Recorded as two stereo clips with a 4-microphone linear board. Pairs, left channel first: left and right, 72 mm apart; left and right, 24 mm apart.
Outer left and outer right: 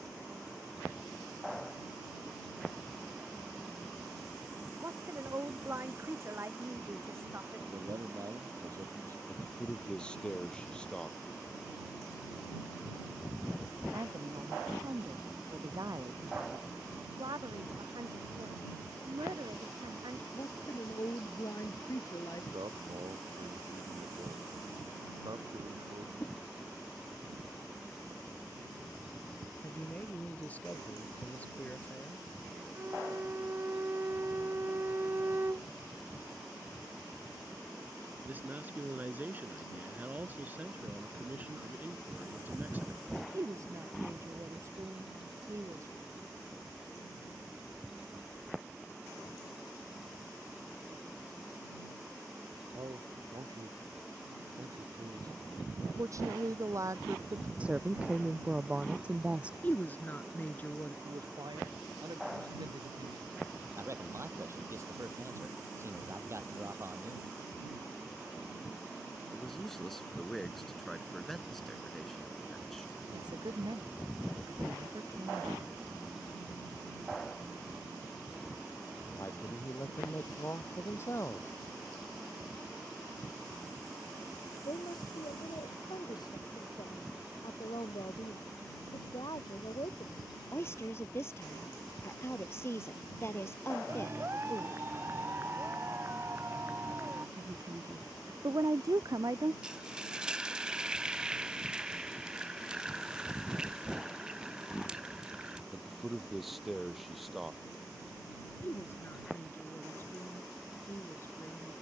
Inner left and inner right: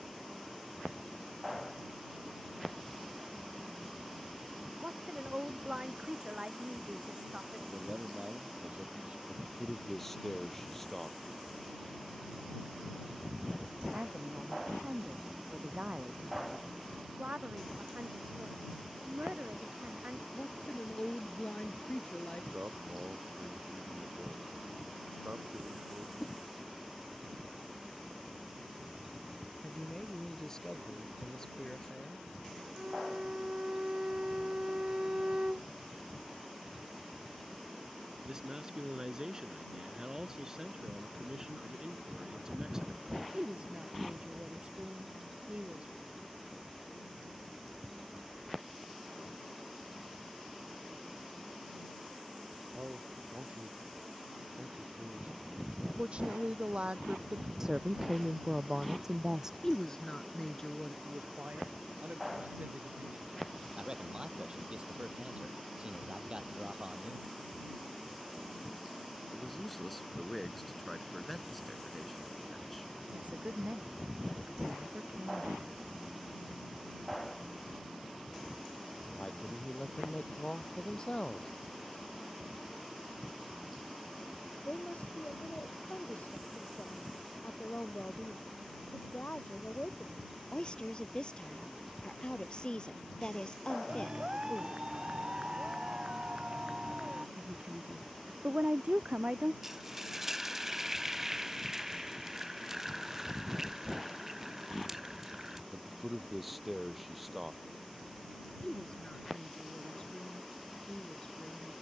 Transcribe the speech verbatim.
What can an old blind creature like me do to stop it? Well, let her know that when you when you put her to this stare, she stalked you. Anthony only pretended for desire to start it. Robbery is a hunter's sport. Murder is a pastime. What can an old blind creature like... Stop all the innuendo. Stop doing all the innuendo. Have you made any discoveries in this queer affair? This masculinization idea had also sent her on a commission of inquiry into Mexico. Please, not Major Witherspoon. Please. Oh, thank you. Thank you, please. Fortunately, the lad servant came in for our bonnets and baskets. He was not Major Wood Quiet. Unexpected visitation. I reckon my question gets the first answer, seeing as I've got the drop on you. It was useless for the Whigs to try to prevent this degradation of the bench. Yes, a good many, but they never can. Why couldn't he let them make law for themselves? They must be a little under-concerned at their own well-being. It's gradually awakening. Oysters at this time are out of season, that is, unfit for food. Easy peasy. But when I do come, I don't... At the foot of this stairs, she stopped. He was not Major Witherspoon. He was Raymond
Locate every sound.
4.8 s a woman speaking: 35° right (ahead or behind)
7.7 s a man speaking: 55° right (ahead or behind)
9.3 s a man speaking: 15° left (ahead or behind)
13.9 s a woman speaking: 60° right (ahead or behind)
17.2 s a woman speaking: 85° right
20.3 s a woman speaking: 50° left (ahead or behind)
22.5 s a man speaking: 75° right (ahead or behind)
26.2 s a whoosh: 30° left (ahead or behind)
29.6 s a man speaking: 20° left (ahead or behind)
32.8 s a violin: 30° right (ahead or behind)
38.2 s a man speaking: 25° right (ahead or behind)
43.3 s a woman speaking: 45° right (ahead or behind)
52.7 s a man speaking: 65° right (ahead or behind)
56.0 s a woman speaking: 50° right (ahead or behind)
57.6 s a woman speaking: 15° right (ahead or behind)
59.6 s a woman speaking: 25° left (ahead or behind)
61.0 s a man speaking: 75° right (ahead or behind)
63.8 s a man speaking: 40° right (ahead or behind)
69.3 s a man speaking: 5° left (ahead or behind)
73.1 s a woman speaking: 75° right (ahead or behind)
79.1 s a man speaking: 40° left (ahead or behind)
84.7 s a woman speaking: 75° left (ahead or behind)
90.5 s a woman speaking: 35° left (ahead or behind)
93.9 s a clap: 35° right (ahead or behind)
97.4 s a woman speaking: 55° right (ahead or behind)
99.6 s frying: 10° right (ahead or behind)
105.7 s a man speaking: centre (ahead or behind)
108.6 s a woman speaking: 35° left (ahead or behind)